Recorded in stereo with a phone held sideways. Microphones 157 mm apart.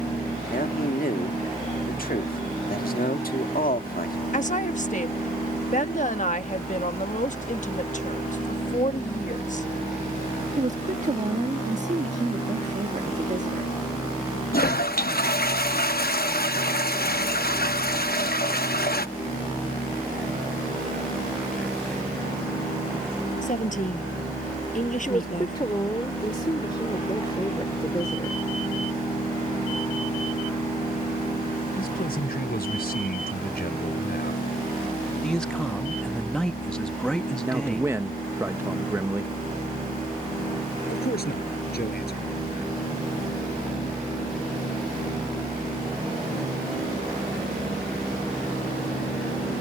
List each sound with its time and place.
0.5 s a man speaking: 65° left (ahead or behind)
4.3 s a woman speaking: 50° left (ahead or behind)
10.6 s a woman speaking: 50° right (ahead or behind)
14.5 s a toilet flushing: 75° left (ahead or behind)
23.4 s a woman speaking: 50° left (ahead or behind)
25.1 s a woman speaking: 30° left (ahead or behind)
31.8 s a man speaking: 80° left
35.2 s a man speaking: 5° left (ahead or behind)
37.4 s a man speaking: 15° right (ahead or behind)
40.9 s a man speaking: 85° left